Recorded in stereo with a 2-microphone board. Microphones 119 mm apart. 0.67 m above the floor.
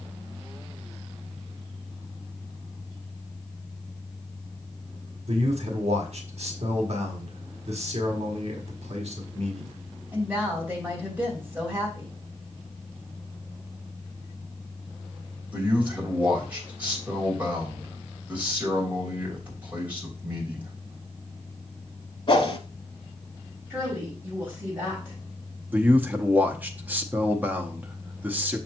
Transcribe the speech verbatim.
The youth had watched, spellbound, this ceremony at the place of meeting. And now they might have been so happy. The youth had watched, spellbound, this ceremony at the place of meeting. Surely you will see that. The youth had watched, spellbound, this ceremony.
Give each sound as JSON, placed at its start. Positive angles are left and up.
{"t": 5.3, "sound": "a man speaking", "side_deg": -65, "distance_m": 1.5}
{"t": 10.1, "sound": "a woman speaking", "side_deg": -15, "distance_m": 2.5}
{"t": 15.5, "sound": "a man speaking", "side_deg": -15, "distance_m": 3.0}
{"t": 22.3, "sound": "a whoosh", "side_deg": 50, "distance_m": 0.9}
{"t": 23.7, "sound": "a woman speaking", "side_deg": -15, "distance_m": 4.5}
{"t": 25.7, "sound": "a man speaking", "side_deg": -15, "distance_m": 0.9}